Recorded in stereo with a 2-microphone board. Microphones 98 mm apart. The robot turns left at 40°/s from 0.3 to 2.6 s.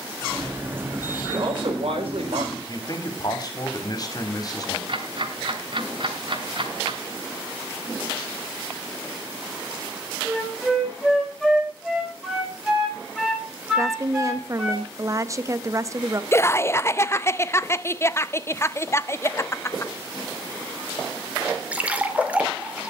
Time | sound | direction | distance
1.3 | a woman speaking | 50° right | 4 m
2.7 | a man speaking | 40° left (ahead or behind) | 3 m
4.9 | ticking | 55° right (ahead or behind) | 2 m
10.2 | a flute | 5° right (ahead or behind) | 4.5 m
13.8 | a woman speaking | 30° right (ahead or behind) | 0.9 m
16.3 | laughter | 25° left (ahead or behind) | 0.5 m
21.7 | a splash | 15° right (ahead or behind) | 1.7 m